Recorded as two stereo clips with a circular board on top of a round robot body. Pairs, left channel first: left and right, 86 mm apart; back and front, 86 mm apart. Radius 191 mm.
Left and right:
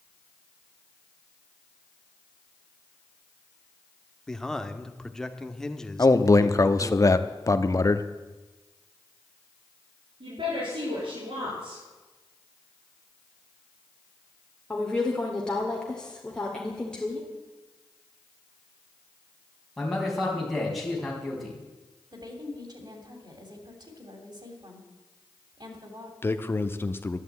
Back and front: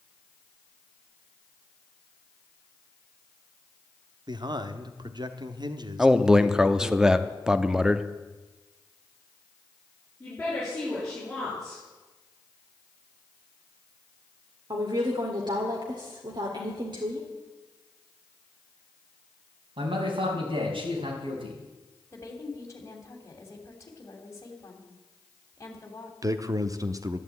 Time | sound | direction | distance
4.3 | a man speaking | 5° left | 1.3 m
6.0 | a man speaking | 80° left | 1.1 m
10.2 | a woman speaking | 100° right | 7.5 m
14.7 | a woman speaking | 10° left | 2.5 m
19.8 | a man speaking | straight ahead | 4 m
22.1 | a woman speaking | 125° right | 3 m
26.2 | a man speaking | 35° left | 1.1 m